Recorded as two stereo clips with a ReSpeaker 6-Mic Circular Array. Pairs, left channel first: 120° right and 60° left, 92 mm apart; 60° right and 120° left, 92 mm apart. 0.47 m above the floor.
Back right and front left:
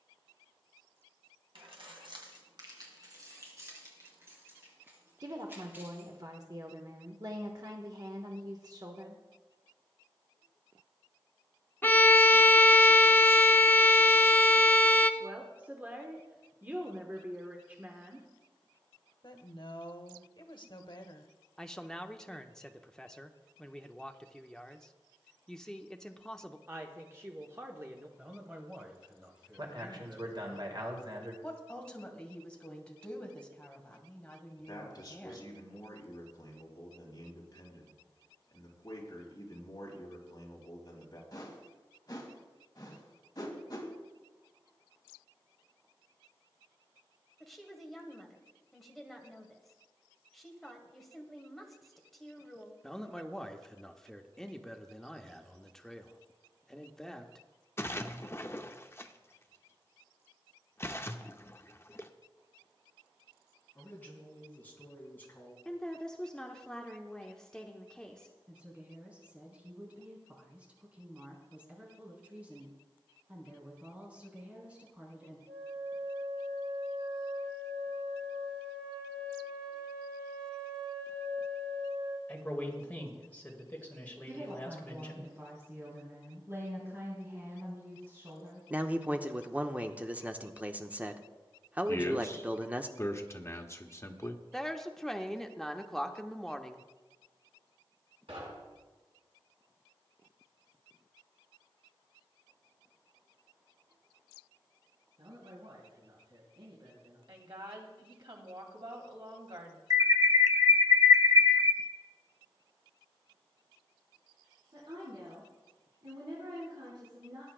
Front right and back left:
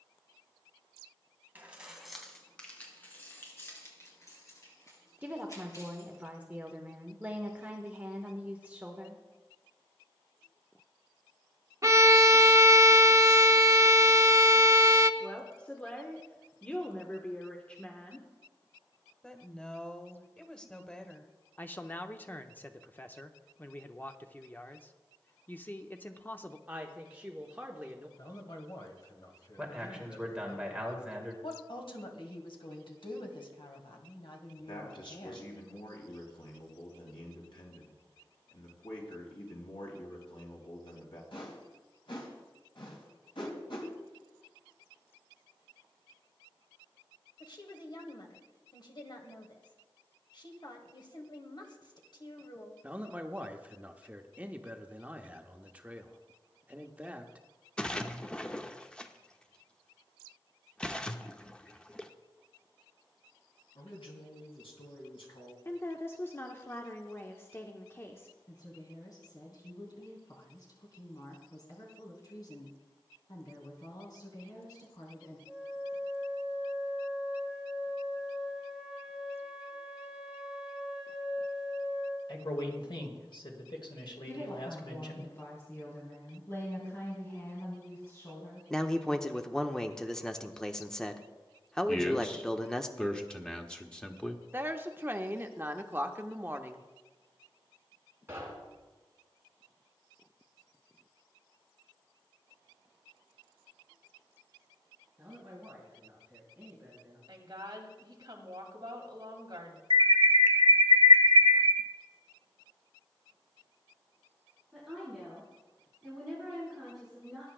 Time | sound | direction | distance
1.6 | keys jangling | 50° left | 2 m
5.2 | a woman speaking | 55° left | 1.3 m
11.8 | a violin | 175° left | 0.7 m
15.2 | a woman speaking | 5° left | 1.2 m
19.2 | a woman speaking | 140° right | 1.3 m
21.6 | a man speaking | 45° right | 0.7 m
26.7 | a woman speaking | 65° left | 1.1 m
28.2 | a man speaking | 15° right | 2 m
29.6 | a man speaking | 45° left | 2 m
31.4 | a woman speaking | 45° right | 2.5 m
34.6 | a man speaking | 75° right | 3.5 m
41.3 | a whoosh | 75° right | 2.5 m
47.4 | a woman speaking | 30° right | 2 m
52.8 | a man speaking | 165° left | 0.9 m
57.8 | a splash | 125° right | 0.7 m
63.8 | a man speaking | 50° right | 4 m
65.7 | a woman speaking | 45° right | 1.0 m
68.5 | a woman speaking | 15° right | 4 m
75.5 | a flute | 40° left | 1.7 m
82.3 | a man speaking | 50° right | 2.5 m
84.3 | a woman speaking | straight ahead | 3.5 m
88.7 | a man speaking | 15° left | 0.8 m
91.9 | a man speaking | 130° right | 1.1 m
94.5 | a woman speaking | 155° left | 0.8 m
98.3 | knocking | 60° left | 4.5 m
105.2 | a man speaking | 50° left | 4 m
107.3 | a woman speaking | 80° left | 3 m
109.9 | an alarm | 105° left | 1.3 m
114.7 | a woman speaking | 35° left | 5.5 m